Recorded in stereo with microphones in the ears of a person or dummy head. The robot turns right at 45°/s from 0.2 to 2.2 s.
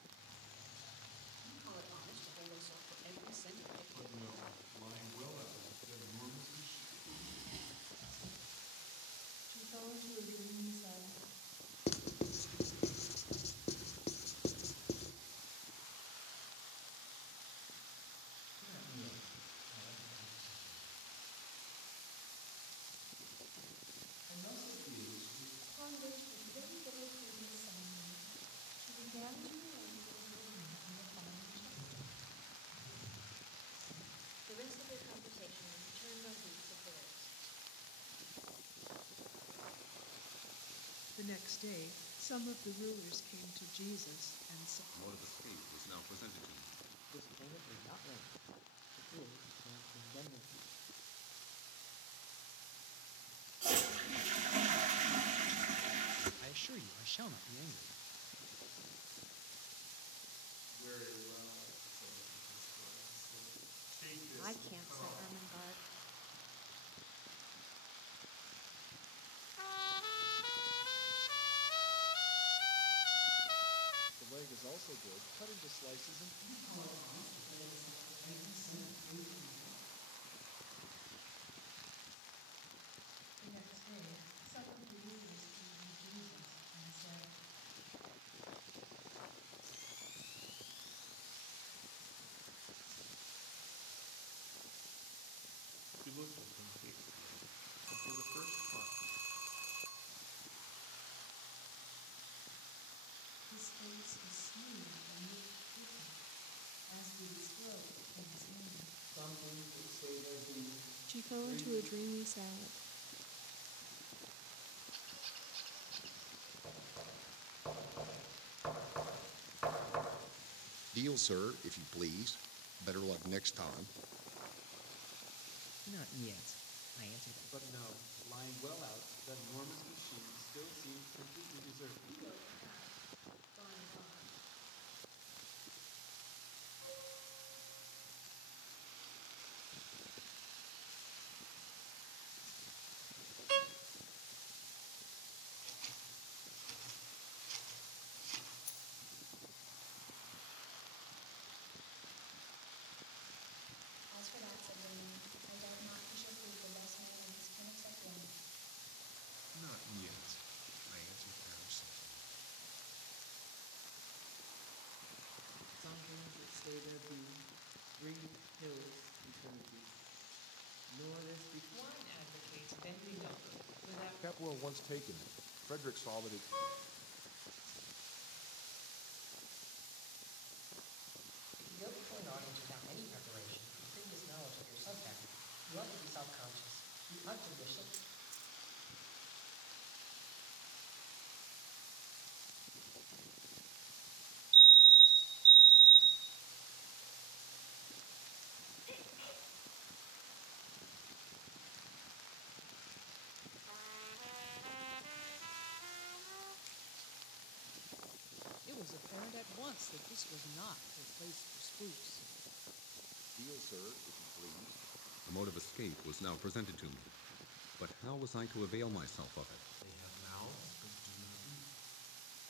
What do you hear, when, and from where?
1.4 s a man speaking: 70° right, 5.5 m; by 3.8 s 35° right, 5.5 m
3.9 s a man speaking: 10° right (ahead or behind), 10 m
6.9 s a drawer: 40° right (ahead or behind), 3.5 m
9.5 s a woman speaking: 15° right (ahead or behind), 7 m
11.9 s writing: 30° left (ahead or behind), 1.0 m
18.6 s a man speaking: 40° left (ahead or behind), 5 m
24.3 s a man speaking: 50° left (ahead or behind), 5.5 m
25.6 s a woman speaking: 25° right (ahead or behind), 5.5 m
31.6 s a whoosh: 80° left, 9 m
34.5 s a woman speaking: 5° left (ahead or behind), 4.5 m
41.2 s a woman speaking: 60° left (ahead or behind), 1.4 m
44.9 s a man speaking: 70° left (ahead or behind), 1.6 m
47.1 s a man speaking: 30° left (ahead or behind), 1.7 m
53.6 s a toilet flushing: 35° right (ahead or behind), 1.2 m
56.4 s a man speaking: 45° right (ahead or behind), 0.8 m
60.7 s a man speaking: 85° left, 9 m
64.4 s a woman speaking: 15° right (ahead or behind), 1.6 m
69.6 s a trumpet: 25° left (ahead or behind), 0.5 m
74.2 s a man speaking: 20° left (ahead or behind), 1.2 m
76.4 s a man speaking: 75° left (ahead or behind), 8.5 m
83.4 s a woman speaking: 45° left (ahead or behind), 5 m
89.6 s a camera shutter: 85° left, 9 m
96.0 s a man speaking: 75° right (ahead or behind), 1.5 m
97.8 s a phone ringing: 10° right (ahead or behind), 0.5 m
103.5 s a woman speaking: 60° left (ahead or behind), 5 m
109.1 s a man speaking: 35° right (ahead or behind), 6.5 m
111.1 s a woman speaking: 35° right (ahead or behind), 0.7 m
114.9 s a squeak: 35° right (ahead or behind), 3 m
116.6 s knocking: centre (ahead or behind), 7 m
120.9 s a man speaking: 65° right (ahead or behind), 0.5 m
125.9 s a man speaking: 35° left (ahead or behind), 0.6 m
127.5 s a man speaking: 20° left (ahead or behind), 3.5 m
132.0 s a woman speaking: 25° left (ahead or behind), 7 m
136.8 s a piano: 90° left, 8 m
143.5 s a violin: 45° right (ahead or behind), 0.7 m
145.5 s scissors: 40° right (ahead or behind), 6 m
148.7 s a dropped coin: 30° left (ahead or behind), 0.7 m
154.1 s a woman speaking: 60° right (ahead or behind), 6.5 m
159.5 s a man speaking: 65° right (ahead or behind), 2 m
165.8 s a man speaking: 65° right (ahead or behind), 1.7 m
171.7 s a woman speaking: 45° left (ahead or behind), 4.5 m
174.2 s a man speaking: 20° left (ahead or behind), 0.9 m
176.5 s a car horn: 80° left, 3.5 m
181.6 s a man speaking: 10° right (ahead or behind), 6 m
187.9 s a camera shutter: 50° right (ahead or behind), 4 m
194.5 s a fire alarm: 55° right (ahead or behind), 2.5 m
198.9 s a sneeze: 35° left (ahead or behind), 4.5 m
203.7 s a trumpet: 30° right (ahead or behind), 1.1 m
206.7 s a finger snap: 70° left (ahead or behind), 7.5 m
208.7 s a woman speaking: 25° left (ahead or behind), 0.7 m
213.3 s a man speaking: 15° right (ahead or behind), 1.4 m
215.3 s a man speaking: 55° left (ahead or behind), 0.5 m
219.8 s a man speaking: 65° left (ahead or behind), 3 m